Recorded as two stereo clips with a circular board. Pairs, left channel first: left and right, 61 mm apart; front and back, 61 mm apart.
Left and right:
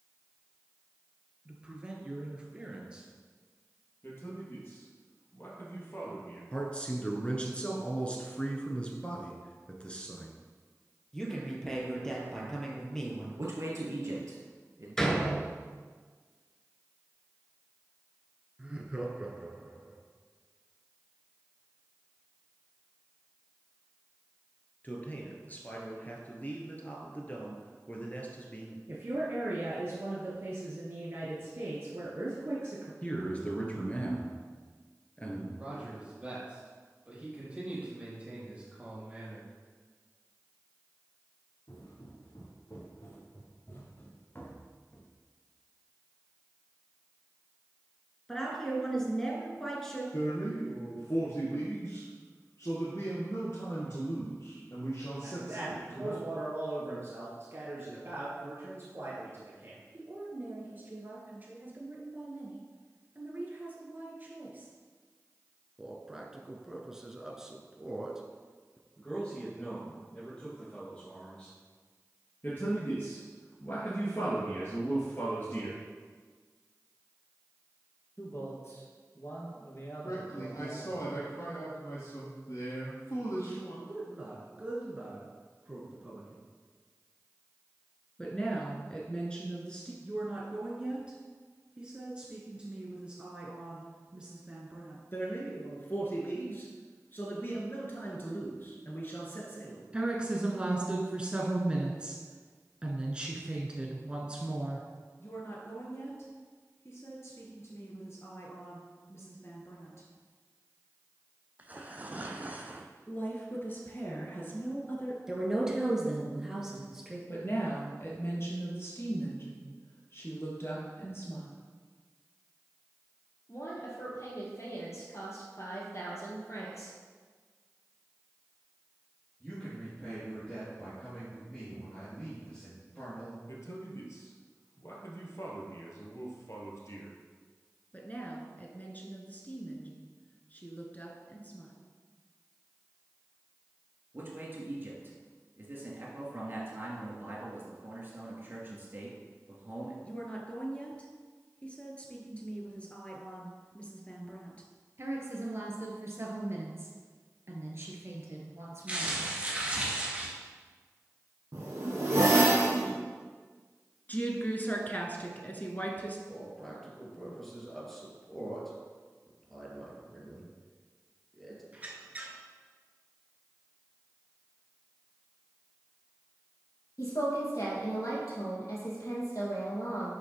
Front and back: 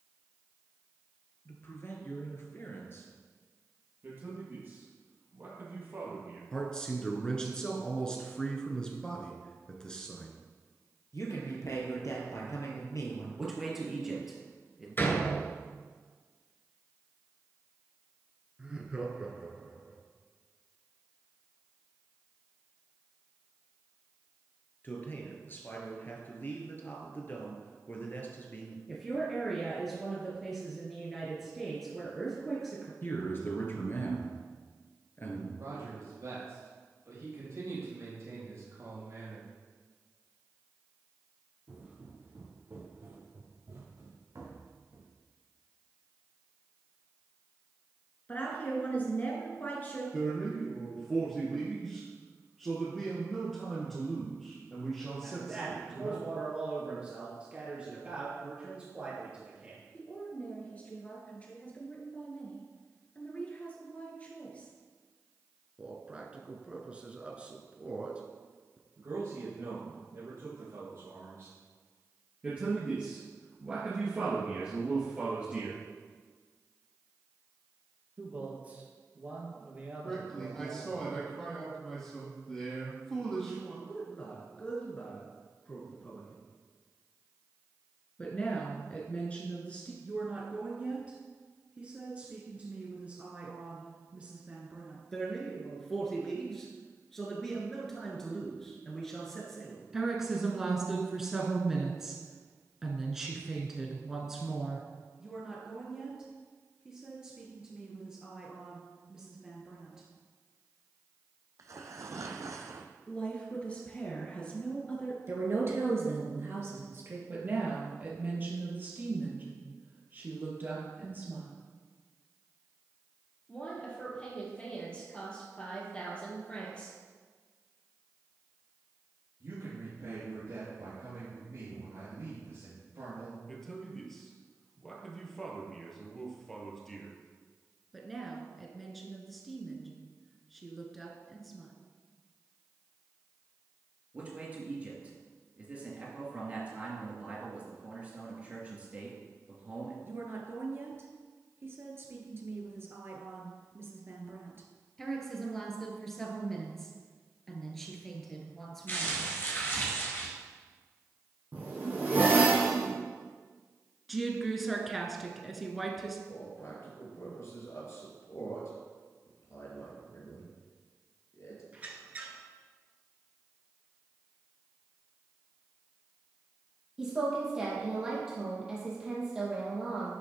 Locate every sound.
1.4 s a man speaking: 25° right, 1.8 m
4.0 s a man speaking: 135° left, 3 m
6.5 s a man speaking: 55° left, 1.3 m
11.1 s a man speaking: 10° left, 2 m
13.4 s a man speaking: 95° right, 2.5 m
15.0 s a door slam: 15° left, 0.9 m
18.6 s laughter: 135° right, 1.3 m
24.8 s a man speaking: 40° left, 1.6 m
28.9 s a woman speaking: 90° right, 1.6 m
33.0 s a man speaking: 35° left, 1.7 m
35.6 s a man speaking: 160° right, 3.5 m
41.7 s footsteps: 115° left, 3 m; by 45.1 s 155° left, 3 m
48.3 s a woman speaking: 15° left, 1.9 m
50.1 s a man speaking: 90° left, 2 m
55.2 s a man speaking: 115° right, 2.5 m
59.9 s a woman speaking: 55° right, 1.9 m
65.8 s a man speaking: 155° right, 1.1 m
69.0 s a man speaking: 160° left, 3 m
72.4 s a man speaking: 120° left, 2 m
78.2 s a man speaking: 120° left, 2.5 m
80.0 s a man speaking: 80° left, 3 m
83.9 s a man speaking: 45° right, 1.7 m
88.2 s a woman speaking: 35° left, 1.2 m
90.0 s a woman speaking: 145° right, 1.4 m
95.1 s a man speaking: 80° left, 1.8 m
99.9 s a woman speaking: 115° right, 1.2 m
105.2 s a woman speaking: 105° left, 1.9 m
111.6 s tearing paper: 150° right, 0.9 m
113.1 s a woman speaking: 60° left, 2 m
115.3 s a woman speaking: 170° right, 2.5 m
117.3 s a woman speaking: 125° left, 2.5 m
123.5 s a woman speaking: 70° left, 2.5 m
129.4 s a man speaking: 160° left, 3.5 m
133.5 s a man speaking: 80° left, 2.0 m
137.9 s a woman speaking: 90° left, 1.4 m
144.1 s a man speaking: 125° right, 2.5 m
150.0 s a woman speaking: 150° left, 1.5 m
155.0 s a woman speaking: 80° right, 1.8 m
158.9 s crumpling: 35° right, 2.5 m
161.5 s a zipper: 125° right, 2.5 m
164.1 s a woman speaking: 90° left, 1.2 m
166.3 s a man speaking: 5° left, 2.5 m
171.7 s a squeak: 135° right, 1.2 m
177.0 s a woman speaking: 100° left, 3 m